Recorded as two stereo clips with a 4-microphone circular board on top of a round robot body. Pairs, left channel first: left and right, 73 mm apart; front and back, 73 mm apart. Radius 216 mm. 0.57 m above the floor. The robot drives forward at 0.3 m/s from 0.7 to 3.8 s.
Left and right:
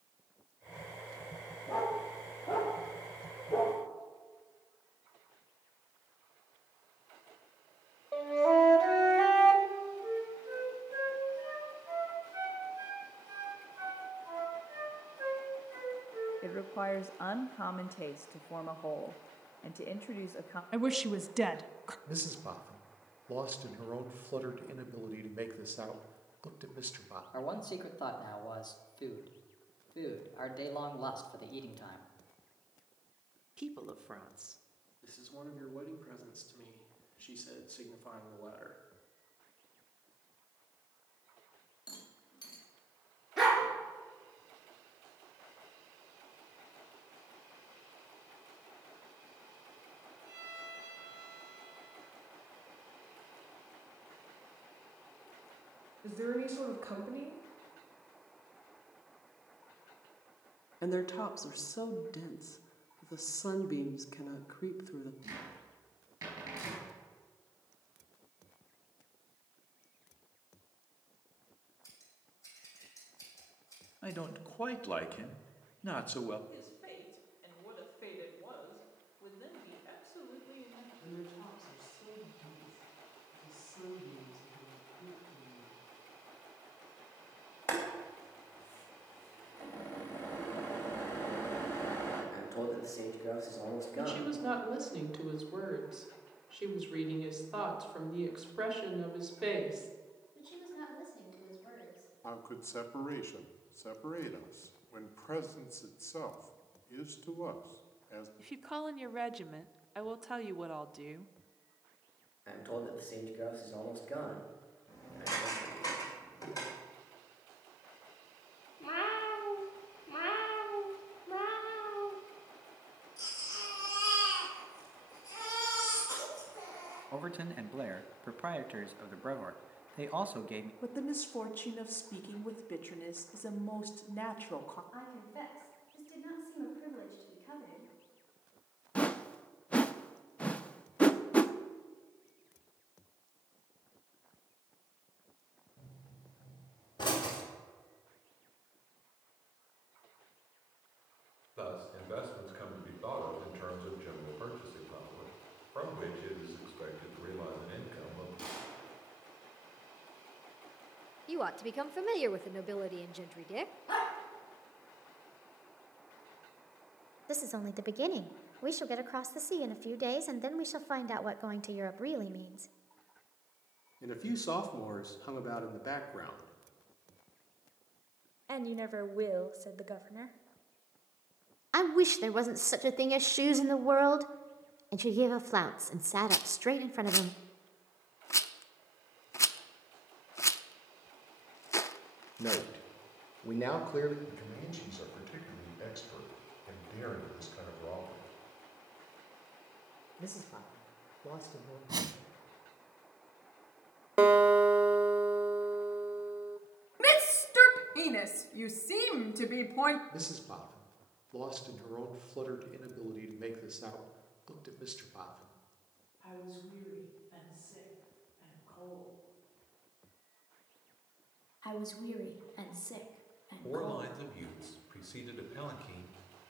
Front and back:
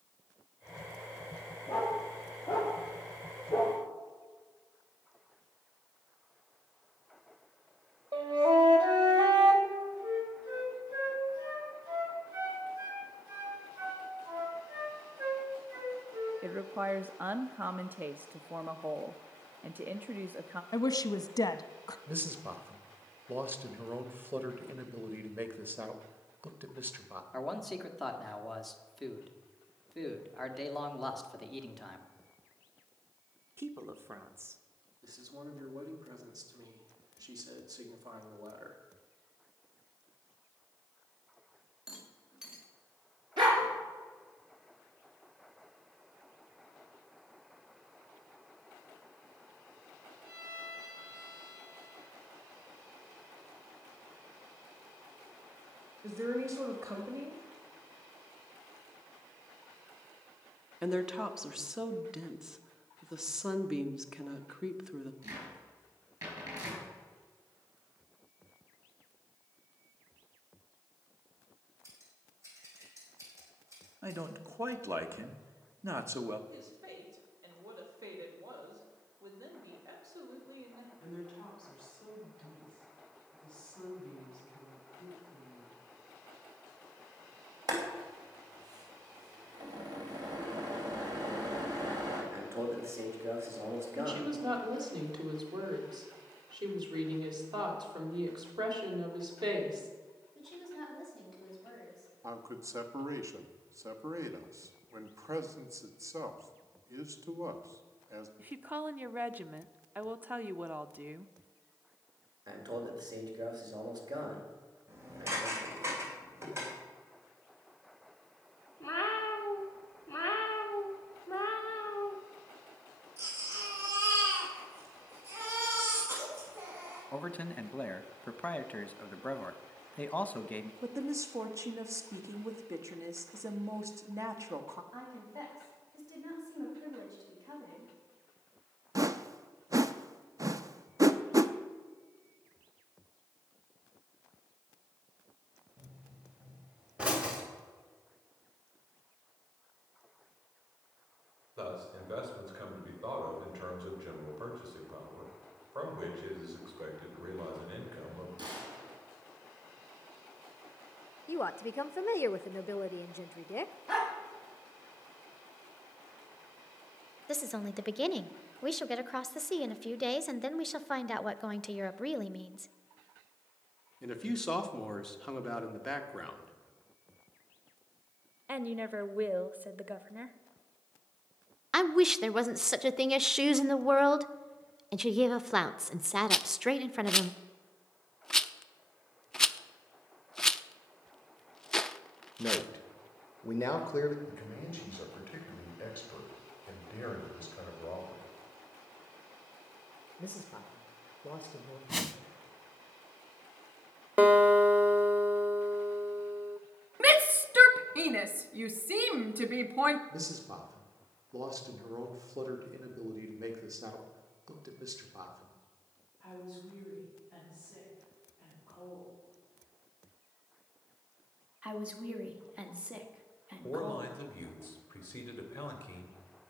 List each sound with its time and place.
1.7 s a dog barking: 65° left, 5.5 m; by 3.8 s 70° left, 5.5 m
8.1 s a flute: 175° left, 1.0 m
9.6 s a flute: 150° right, 6 m
16.4 s a woman speaking: 130° left, 0.7 m
20.7 s a woman speaking: 5° right, 0.8 m
22.1 s a man speaking: 140° right, 1.4 m
27.3 s a man speaking: 85° left, 1.6 m
33.6 s a woman speaking: 160° right, 1.0 m
35.0 s a man speaking: 160° left, 2 m
41.9 s a rattle: 95° left, 2 m
43.4 s a dog barking: straight behind, 4.5 m
50.2 s a violin: 145° right, 4.5 m
56.0 s a woman speaking: 140° right, 1.6 m
60.8 s a woman speaking: 100° left, 1.3 m
65.2 s a cupboard door: 145° right, 5 m
71.8 s scissors: 130° left, 4.5 m
74.0 s a man speaking: 150° left, 1.3 m
76.5 s a woman speaking: 145° left, 2.5 m
81.0 s a woman speaking: 75° left, 6.5 m
87.7 s boiling: 150° left, 3 m
92.3 s a man speaking: 125° left, 3 m
94.0 s a woman speaking: 175° right, 3 m
100.3 s a woman speaking: 90° left, 6 m
102.2 s a man speaking: 140° left, 1.3 m
108.4 s a woman speaking: 165° right, 0.8 m
112.5 s a man speaking: 155° left, 2.5 m
114.9 s dishes clattering: 125° left, 3 m
118.8 s a cat meowing: 60° left, 0.7 m
123.2 s a baby crying: 120° left, 5 m
127.1 s a man speaking: 45° right, 1.0 m
130.8 s a woman speaking: 145° left, 1.5 m
134.9 s a woman speaking: 145° left, 4.5 m
138.9 s a whoosh: 160° left, 0.7 m
145.8 s a pop: 105° left, 2 m
151.6 s a man speaking: 160° right, 4 m
158.4 s a gunshot: 165° left, 2.5 m
161.3 s a woman speaking: 5° left, 0.6 m
163.9 s a dog barking: 95° left, 1.5 m
167.3 s a woman speaking: 85° right, 0.7 m
174.0 s a man speaking: 80° left, 1.4 m
178.5 s a woman speaking: 120° right, 0.8 m
181.7 s a woman speaking: 100° right, 0.6 m
186.3 s a rattle: 75° left, 0.6 m
192.4 s a man speaking: 45° left, 1.1 m
194.2 s a man speaking: 60° left, 3 m
200.2 s a man speaking: 55° left, 1.2 m
201.9 s a whoosh: 95° right, 0.8 m
204.2 s a guitar: 135° right, 1.2 m
207.0 s a shout: 125° left, 1.0 m
210.1 s a man speaking: 170° right, 1.6 m
216.2 s a woman speaking: 90° left, 6.5 m
221.6 s a woman speaking: 105° left, 1.8 m
223.6 s a man speaking: 55° left, 2 m